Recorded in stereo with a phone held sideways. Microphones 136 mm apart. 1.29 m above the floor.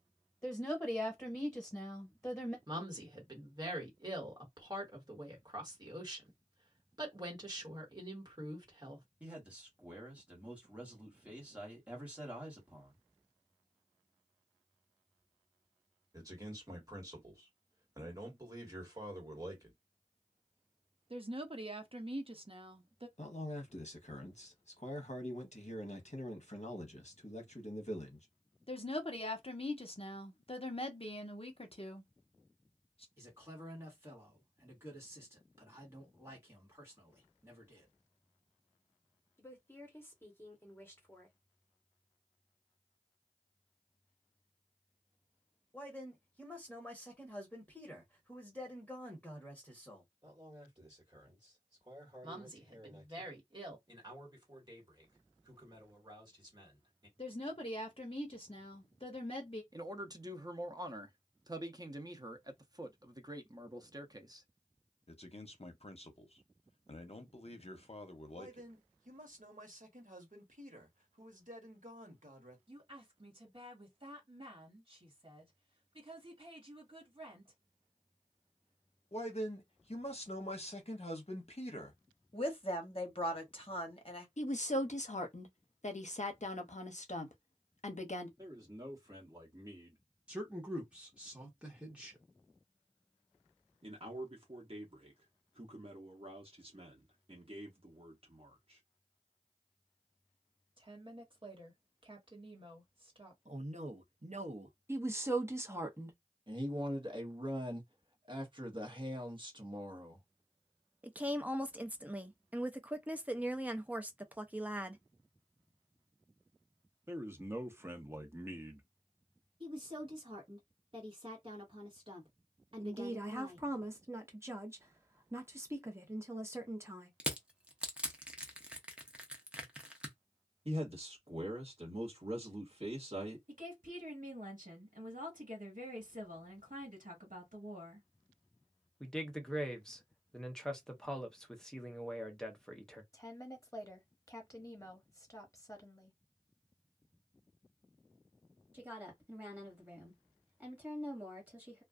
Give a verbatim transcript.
There's nobody after me just now, though there... Mumsy had been very ill a part of the way across the ocean, but went ashore in improved health. He had the squarest and most resolute face I ever set eyes upon. It's against my principles, and I don't believe your father would like it. There's nobody after me just now. But... Not long after this occurrence, Squire Hardy went to hear an itinerant phrenologist who lectured in the village. There's nobody after me just now, though there med be in a week or two. He's a clever enough fellow and a good assistant, but I don't like him personally. Never did. They both feared his speaking and wished for it. Why then, you must know my second husband, Peter, who is dead and gone, God rest his soul. Not long after this occurrence, Squire Hardy... Mumsy had been very ill. An hour before daybreak, Cucametto aroused his men. There's nobody after me just now, though there med be... In order to do her more honor, Tubby came to meet her at the foot of the great marble staircase. It's against my principles, and I don't believe your father would like Why, it. Then, you must know my second husband, Peter, who is dead and gone, God rest... You asked me to bear with that man, she said, because he paid you a good rent. Why, then, you must know my second husband, Peter. With them they brought a ton and a... He was so disheartened that he sat down upon a stump and began... There is no friend like Meade. Certain groups sought the headship. An hour before daybreak, Cucametto aroused his men and gave the word to march. Ten minutes later, Captain Nemo stopped. Oh, no, no. He was so disheartened. And he wanted a run after the hounds tomorrow. It came almost instantly, and with a quickness that nearly unhorsed the plucky lad. There is no friend like Meade. He was so disheartened that he sat down upon a stump and began Indeed, to I cry. have promised not to judge, not to speak of it until a certain time. He had the squarest and most resolute face I... He gave Peter and me luncheon, and was altogether very civil and inclined to talk about the war. We dig the graves, then entrust the polyps with sealing away our dead for eternity. Ten minutes later, Captain Nemo stopped suddenly. She got up and ran out of the room, and returned no more till she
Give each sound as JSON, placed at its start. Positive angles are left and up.
{"t": 0.4, "sound": "a woman speaking", "side_deg": 25, "distance_m": 0.8}
{"t": 2.7, "sound": "a woman speaking", "side_deg": -30, "distance_m": 1.4}
{"t": 9.2, "sound": "a man speaking", "side_deg": -10, "distance_m": 1.4}
{"t": 16.1, "sound": "a man speaking", "side_deg": -25, "distance_m": 1.5}
{"t": 21.1, "sound": "a woman speaking", "side_deg": -45, "distance_m": 0.5}
{"t": 23.2, "sound": "a man speaking", "side_deg": 55, "distance_m": 0.9}
{"t": 28.7, "sound": "a woman speaking", "side_deg": 45, "distance_m": 0.7}
{"t": 33.2, "sound": "a man speaking", "side_deg": -20, "distance_m": 1.6}
{"t": 39.4, "sound": "a woman speaking", "side_deg": 15, "distance_m": 1.1}
{"t": 45.7, "sound": "a man speaking", "side_deg": 10, "distance_m": 1.2}
{"t": 50.2, "sound": "a man speaking", "side_deg": -30, "distance_m": 1.5}
{"t": 52.2, "sound": "a woman speaking", "side_deg": -35, "distance_m": 1.4}
{"t": 53.9, "sound": "a man speaking", "side_deg": -30, "distance_m": 1.6}
{"t": 57.2, "sound": "a woman speaking", "side_deg": 45, "distance_m": 0.7}
{"t": 59.7, "sound": "a man speaking", "side_deg": -30, "distance_m": 0.5}
{"t": 65.1, "sound": "a man speaking", "side_deg": 50, "distance_m": 0.6}
{"t": 68.3, "sound": "a man speaking", "side_deg": -80, "distance_m": 1.0}
{"t": 72.7, "sound": "a woman speaking", "side_deg": -35, "distance_m": 1.5}
{"t": 79.1, "sound": "a man speaking", "side_deg": 50, "distance_m": 0.8}
{"t": 82.3, "sound": "a woman speaking", "side_deg": 45, "distance_m": 1.0}
{"t": 84.4, "sound": "a woman speaking", "side_deg": 60, "distance_m": 0.6}
{"t": 88.4, "sound": "a man speaking", "side_deg": -25, "distance_m": 1.2}
{"t": 90.3, "sound": "a man speaking", "side_deg": -10, "distance_m": 0.9}
{"t": 93.8, "sound": "a man speaking", "side_deg": -45, "distance_m": 0.7}
{"t": 100.8, "sound": "a woman speaking", "side_deg": -40, "distance_m": 1.4}
{"t": 103.5, "sound": "a man speaking", "side_deg": -55, "distance_m": 0.6}
{"t": 104.9, "sound": "a woman speaking", "side_deg": -20, "distance_m": 0.9}
{"t": 106.5, "sound": "a man speaking", "side_deg": -35, "distance_m": 0.9}
{"t": 111.0, "sound": "a woman speaking", "side_deg": -10, "distance_m": 0.5}
{"t": 117.1, "sound": "a man speaking", "side_deg": -15, "distance_m": 0.7}
{"t": 119.6, "sound": "a woman speaking", "side_deg": -40, "distance_m": 1.0}
{"t": 122.8, "sound": "a woman speaking", "side_deg": -20, "distance_m": 0.8}
{"t": 127.2, "sound": "crushing", "side_deg": -10, "distance_m": 0.6}
{"t": 130.7, "sound": "a man speaking", "side_deg": -45, "distance_m": 1.3}
{"t": 133.5, "sound": "a woman speaking", "side_deg": -80, "distance_m": 1.4}
{"t": 139.0, "sound": "a man speaking", "side_deg": 5, "distance_m": 0.7}
{"t": 143.1, "sound": "a woman speaking", "side_deg": 25, "distance_m": 0.8}
{"t": 148.7, "sound": "a woman speaking", "side_deg": -15, "distance_m": 1.4}